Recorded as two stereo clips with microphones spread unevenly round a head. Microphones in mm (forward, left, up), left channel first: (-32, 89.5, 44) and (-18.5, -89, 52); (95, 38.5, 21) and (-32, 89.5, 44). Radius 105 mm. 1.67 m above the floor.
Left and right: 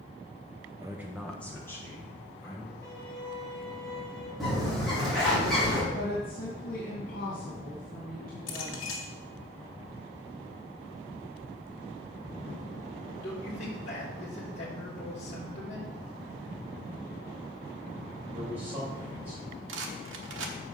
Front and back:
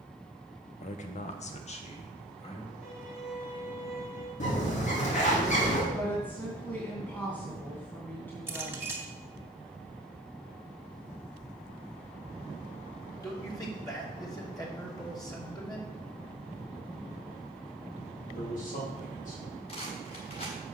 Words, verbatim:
I cannot, said she. But it's simply impossible for me to know. Don't you think that is an admirable sentiment? There was something.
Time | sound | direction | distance
0.8 | a man speaking | 30° right | 0.6 m
2.8 | a violin | 10° left | 4.5 m
4.4 | a bird | 5° left | 3 m
5.9 | a woman speaking | 55° left | 3 m
8.5 | a clink | 90° left | 1.9 m
13.2 | a man speaking | 40° left | 3 m
18.3 | a man speaking | 5° right | 4.5 m
19.7 | a rattle | 85° right | 1.2 m